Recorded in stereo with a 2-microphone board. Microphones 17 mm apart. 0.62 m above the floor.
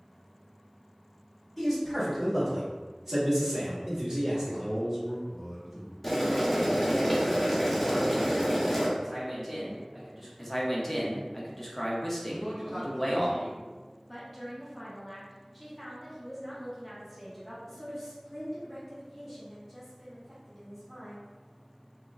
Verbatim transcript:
He's perfectly lovely, said Missus Sam enthusiastically. As I went in, I could, des- as I went in, I could describe Wisting way off. But during the final act, she found that he was not looking at the stage about the sort of splendid rectification that had just been effected in his mind.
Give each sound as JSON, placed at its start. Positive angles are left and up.
{"t": 1.6, "sound": "a man speaking", "side_deg": 5, "distance_m": 1.8}
{"t": 4.4, "sound": "a man speaking", "side_deg": -25, "distance_m": 1.1}
{"t": 6.0, "sound": "boiling", "side_deg": 10, "distance_m": 0.9}
{"t": 9.0, "sound": "a man speaking", "side_deg": 0, "distance_m": 1.4}
{"t": 10.4, "sound": "a man speaking", "side_deg": 20, "distance_m": 0.6}
{"t": 12.3, "sound": "a man speaking", "side_deg": -50, "distance_m": 1.7}
{"t": 14.1, "sound": "a woman speaking", "side_deg": 5, "distance_m": 0.7}
{"t": 17.7, "sound": "a woman speaking", "side_deg": 5, "distance_m": 1.7}